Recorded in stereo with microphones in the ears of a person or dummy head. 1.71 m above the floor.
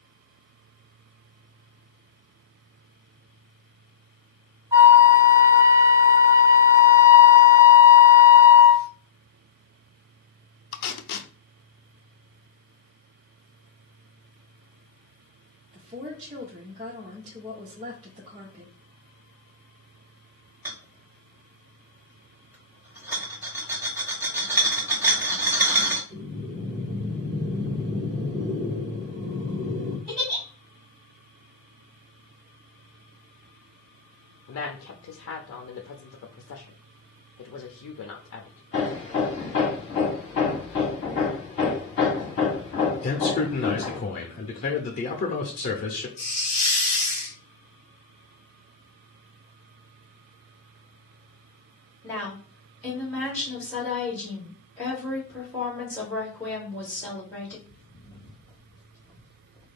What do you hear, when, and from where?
4.7 s a flute: 20° right (ahead or behind), 0.6 m
10.7 s tape being pulled: 60° left (ahead or behind), 0.7 m
15.7 s a woman speaking: 30° right (ahead or behind), 0.8 m
20.6 s a rattle: 10° right (ahead or behind), 1.0 m
26.1 s breathing: 35° right (ahead or behind), 1.2 m
30.1 s a giggle: centre (ahead or behind), 0.9 m
34.5 s a woman speaking: 80° left, 0.6 m
38.7 s hammering: 30° left (ahead or behind), 1.3 m
43.0 s a man speaking: 35° left (ahead or behind), 0.5 m
46.2 s a hiss: 40° left (ahead or behind), 3 m
52.0 s a woman speaking: 10° left (ahead or behind), 2 m
57.7 s footsteps: 25° left (ahead or behind), 1.8 m; by 59.7 s 20° left (ahead or behind), 3 m